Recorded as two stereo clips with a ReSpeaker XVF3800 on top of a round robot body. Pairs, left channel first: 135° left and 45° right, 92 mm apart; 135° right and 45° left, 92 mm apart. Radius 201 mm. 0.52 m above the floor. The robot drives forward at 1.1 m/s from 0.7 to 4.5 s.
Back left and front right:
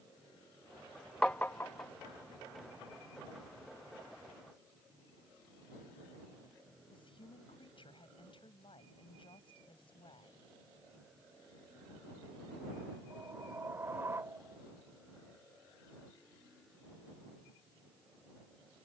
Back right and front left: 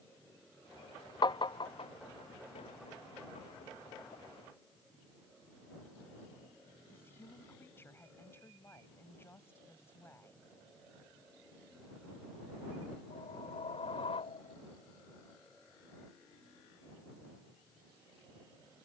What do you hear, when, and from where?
1.2 s tapping: 150° right; by 1.9 s 165° right
6.9 s a woman speaking: 160° left
13.1 s a whoosh: 110° right